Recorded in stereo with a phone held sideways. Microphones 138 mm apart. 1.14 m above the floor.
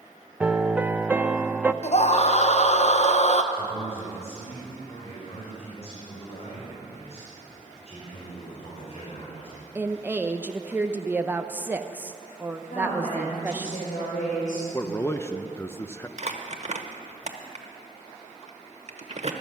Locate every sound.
0.4 s a piano: 10° right (ahead or behind), 0.5 m
1.8 s a scream: 55° left (ahead or behind), 1.1 m
3.5 s a man speaking: 50° left (ahead or behind), 5.5 m
9.8 s a woman speaking: 15° right (ahead or behind), 0.5 m
12.7 s a woman speaking: 70° left (ahead or behind), 5 m
14.7 s a man speaking: 15° left (ahead or behind), 0.5 m
16.2 s crumpling: 55° right (ahead or behind), 1.2 m